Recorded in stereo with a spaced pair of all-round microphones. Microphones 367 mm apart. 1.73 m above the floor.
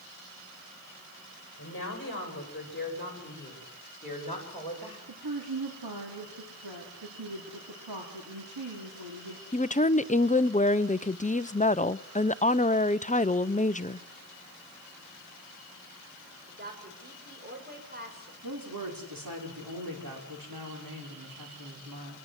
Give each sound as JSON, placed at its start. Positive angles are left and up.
{"t": 1.6, "sound": "a woman speaking", "side_deg": 35, "distance_m": 8.0}
{"t": 5.1, "sound": "a woman speaking", "side_deg": -80, "distance_m": 4.0}
{"t": 9.5, "sound": "a woman speaking", "side_deg": 20, "distance_m": 0.6}
{"t": 16.5, "sound": "a woman speaking", "side_deg": -25, "distance_m": 6.5}
{"t": 18.4, "sound": "a woman speaking", "side_deg": -65, "distance_m": 5.5}